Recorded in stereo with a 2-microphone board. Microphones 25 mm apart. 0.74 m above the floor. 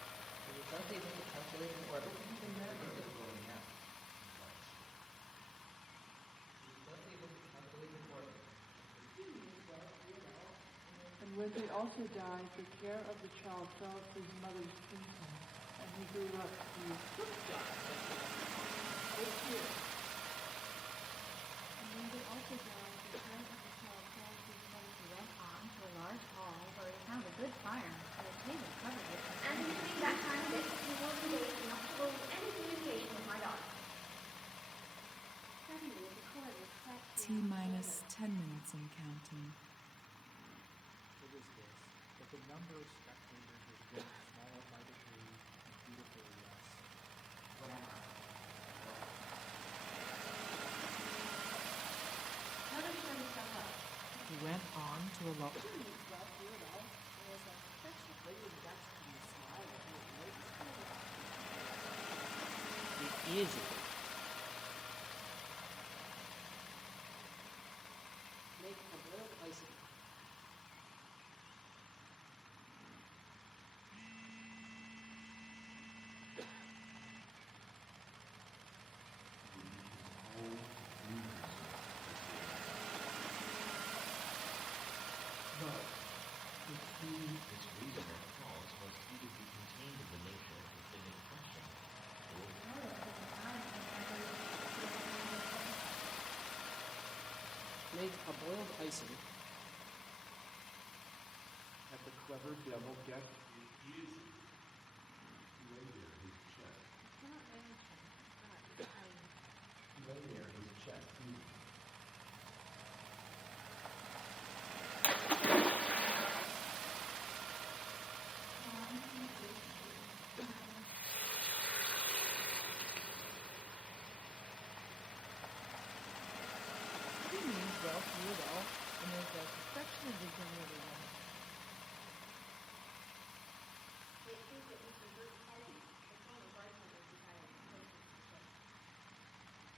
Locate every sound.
0.5 s a man speaking: 65° right (ahead or behind), 4 m
2.0 s a man speaking: 25° right (ahead or behind), 4.5 m
6.6 s a man speaking: 35° right (ahead or behind), 7.5 m
9.1 s a woman speaking: 70° right (ahead or behind), 5 m
11.2 s a woman speaking: 60° left (ahead or behind), 1.4 m
17.1 s a woman speaking: 65° right (ahead or behind), 2.5 m
21.8 s a woman speaking: 45° right (ahead or behind), 1.2 m
25.0 s a woman speaking: 50° right (ahead or behind), 1.2 m
29.4 s a woman speaking: 55° right (ahead or behind), 4 m
35.7 s a woman speaking: 60° right (ahead or behind), 1.7 m
37.2 s a woman speaking: centre (ahead or behind), 0.5 m
41.2 s a man speaking: 10° left (ahead or behind), 1.1 m
47.6 s a man speaking: 55° right (ahead or behind), 5.5 m
52.7 s a woman speaking: 25° right (ahead or behind), 5.5 m
54.3 s a woman speaking: 10° right (ahead or behind), 0.6 m
55.6 s a woman speaking: 10° left (ahead or behind), 1.3 m
58.2 s a woman speaking: 15° right (ahead or behind), 2.0 m
63.0 s a man speaking: 15° left (ahead or behind), 0.6 m
68.6 s a man speaking: 30° right (ahead or behind), 1.6 m
73.9 s a phone buzzing: 35° left (ahead or behind), 0.5 m
79.4 s a man speaking: 65° right (ahead or behind), 6 m
85.5 s a woman speaking: 25° right (ahead or behind), 2.5 m
87.5 s a man speaking: 70° right (ahead or behind), 3 m
92.6 s a woman speaking: 60° right (ahead or behind), 4.5 m
97.9 s a man speaking: centre (ahead or behind), 1.0 m
101.9 s a man speaking: 60° left (ahead or behind), 1.7 m
103.5 s a man speaking: 30° right (ahead or behind), 5.5 m
105.6 s a man speaking: 30° right (ahead or behind), 4.5 m
107.0 s a woman speaking: 75° left (ahead or behind), 1.7 m
110.0 s a man speaking: 35° right (ahead or behind), 3.5 m
115.0 s a splash: 55° left (ahead or behind), 1.0 m
118.6 s a woman speaking: 35° right (ahead or behind), 6 m
120.8 s frying: 55° left (ahead or behind), 0.5 m
127.3 s a woman speaking: 35° left (ahead or behind), 0.6 m
134.2 s a woman speaking: 50° right (ahead or behind), 4 m